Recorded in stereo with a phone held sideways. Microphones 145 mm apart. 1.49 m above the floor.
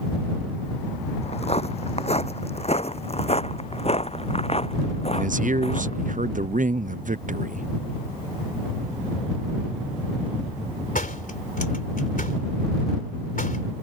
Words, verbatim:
In his ears, he heard the ring of victory.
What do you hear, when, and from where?
1.2 s footsteps: 50° left (ahead or behind); by 6.0 s 45° left (ahead or behind)
5.1 s a man speaking: 70° right (ahead or behind)
10.9 s a door slam: 75° left (ahead or behind)